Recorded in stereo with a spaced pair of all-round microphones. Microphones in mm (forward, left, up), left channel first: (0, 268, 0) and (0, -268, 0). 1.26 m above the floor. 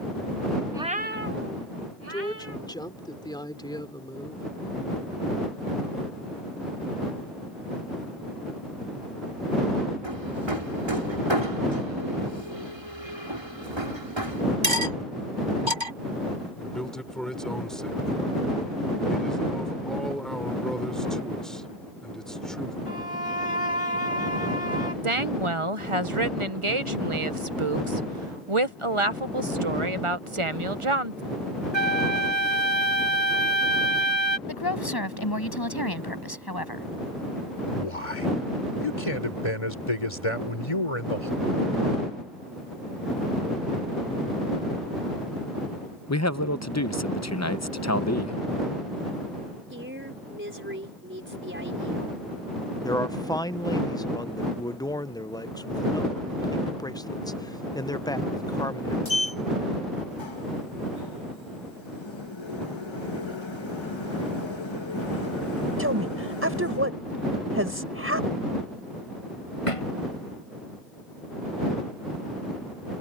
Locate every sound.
0.7 s a cat meowing: 5° right (ahead or behind); by 2.9 s 25° right (ahead or behind)
2.1 s a woman speaking: 10° left (ahead or behind)
10.0 s hammering: 55° right (ahead or behind)
14.6 s cutlery clinking: 55° right (ahead or behind)
16.6 s a man speaking: centre (ahead or behind)
22.9 s a violin: 80° left
25.0 s a woman speaking: 65° right (ahead or behind)
31.7 s a flute: 20° left (ahead or behind)
34.5 s a woman speaking: 45° left (ahead or behind)
37.7 s a man speaking: 90° left
46.1 s a man speaking: 30° left (ahead or behind)
49.7 s a woman speaking: 20° right (ahead or behind)
52.8 s a man speaking: 5° left (ahead or behind)
59.0 s a sliding door: 55° left (ahead or behind)
65.8 s a woman speaking: 25° right (ahead or behind)
69.7 s a thud: 75° left (ahead or behind)